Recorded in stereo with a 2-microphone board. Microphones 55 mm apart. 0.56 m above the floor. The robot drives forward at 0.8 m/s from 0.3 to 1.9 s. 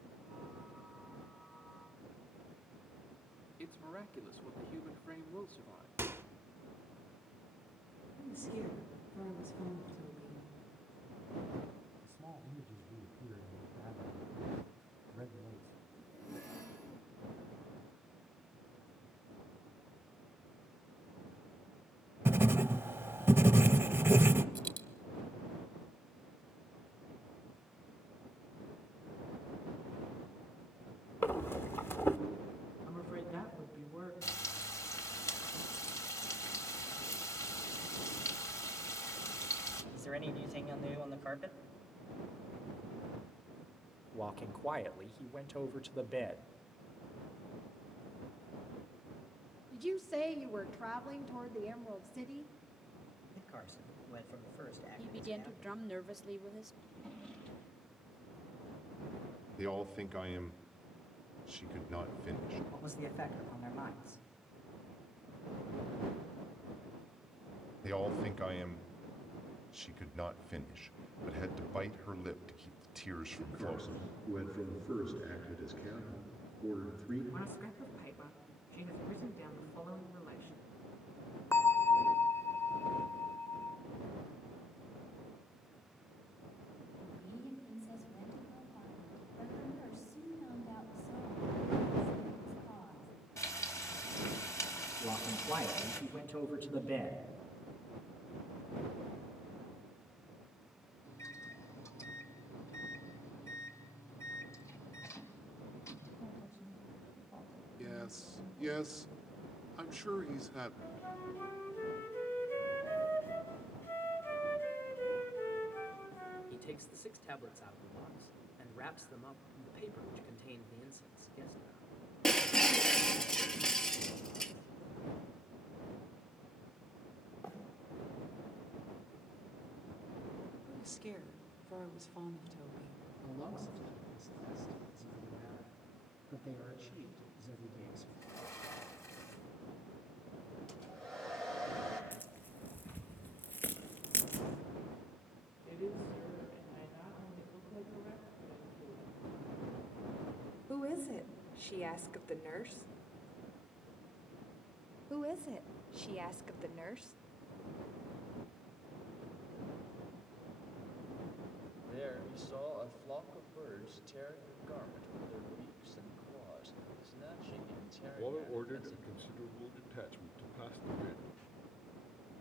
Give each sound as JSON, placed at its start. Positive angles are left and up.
{"t": 3.6, "sound": "a woman speaking", "side_deg": 25, "distance_m": 1.3}
{"t": 6.0, "sound": "a microwave", "side_deg": -50, "distance_m": 0.6}
{"t": 8.2, "sound": "a woman speaking", "side_deg": 45, "distance_m": 9.0}
{"t": 12.0, "sound": "a man speaking", "side_deg": -40, "distance_m": 1.4}
{"t": 15.8, "sound": "a zipper", "side_deg": 80, "distance_m": 8.5}
{"t": 22.2, "sound": "writing", "side_deg": -50, "distance_m": 0.5}
{"t": 24.6, "sound": "a dropped coin", "side_deg": 40, "distance_m": 1.5}
{"t": 31.2, "sound": "breathing", "side_deg": 50, "distance_m": 1.4}
{"t": 32.9, "sound": "a woman speaking", "side_deg": 15, "distance_m": 5.5}
{"t": 34.2, "sound": "frying", "side_deg": 80, "distance_m": 1.8}
{"t": 39.9, "sound": "a man speaking", "side_deg": -5, "distance_m": 2.5}
{"t": 44.1, "sound": "a man speaking", "side_deg": 0, "distance_m": 0.8}
{"t": 49.7, "sound": "a woman speaking", "side_deg": 0, "distance_m": 1.1}
{"t": 53.4, "sound": "a man speaking", "side_deg": 55, "distance_m": 3.5}
{"t": 55.0, "sound": "a woman speaking", "side_deg": -5, "distance_m": 0.8}
{"t": 56.8, "sound": "a drawer", "side_deg": 20, "distance_m": 9.0}
{"t": 59.6, "sound": "a man speaking", "side_deg": -10, "distance_m": 1.4}
{"t": 62.7, "sound": "a man speaking", "side_deg": 55, "distance_m": 3.5}
{"t": 67.8, "sound": "a man speaking", "side_deg": -5, "distance_m": 0.9}
{"t": 73.4, "sound": "a man speaking", "side_deg": 15, "distance_m": 9.0}
{"t": 77.3, "sound": "a woman speaking", "side_deg": 45, "distance_m": 5.5}
{"t": 81.5, "sound": "a bell", "side_deg": 55, "distance_m": 0.6}
{"t": 87.0, "sound": "a woman speaking", "side_deg": 70, "distance_m": 4.0}
{"t": 93.4, "sound": "frying", "side_deg": 70, "distance_m": 4.0}
{"t": 95.0, "sound": "a man speaking", "side_deg": 35, "distance_m": 6.5}
{"t": 101.0, "sound": "a microwave", "side_deg": 70, "distance_m": 2.5}
{"t": 106.2, "sound": "a woman speaking", "side_deg": 60, "distance_m": 4.0}
{"t": 107.8, "sound": "a man speaking", "side_deg": -10, "distance_m": 1.2}
{"t": 110.8, "sound": "a flute", "side_deg": 45, "distance_m": 4.0}
{"t": 116.5, "sound": "a man speaking", "side_deg": 35, "distance_m": 1.5}
{"t": 122.2, "sound": "breaking glass", "side_deg": 10, "distance_m": 0.9}
{"t": 127.4, "sound": "a bird", "side_deg": 80, "distance_m": 8.0}
{"t": 130.7, "sound": "a woman speaking", "side_deg": 5, "distance_m": 2.0}
{"t": 133.2, "sound": "a man speaking", "side_deg": 0, "distance_m": 5.5}
{"t": 138.2, "sound": "a sliding door", "side_deg": 65, "distance_m": 2.5}
{"t": 140.7, "sound": "a hair dryer", "side_deg": 10, "distance_m": 6.5}
{"t": 142.1, "sound": "tearing paper", "side_deg": 40, "distance_m": 3.0}
{"t": 145.6, "sound": "a woman speaking", "side_deg": 45, "distance_m": 9.5}
{"t": 150.7, "sound": "a woman speaking", "side_deg": 35, "distance_m": 1.3}
{"t": 155.1, "sound": "a woman speaking", "side_deg": -15, "distance_m": 0.6}
{"t": 161.9, "sound": "a man speaking", "side_deg": -5, "distance_m": 2.5}
{"t": 168.2, "sound": "a man speaking", "side_deg": 35, "distance_m": 1.1}
{"t": 171.4, "sound": "footsteps", "side_deg": 20, "distance_m": 5.5}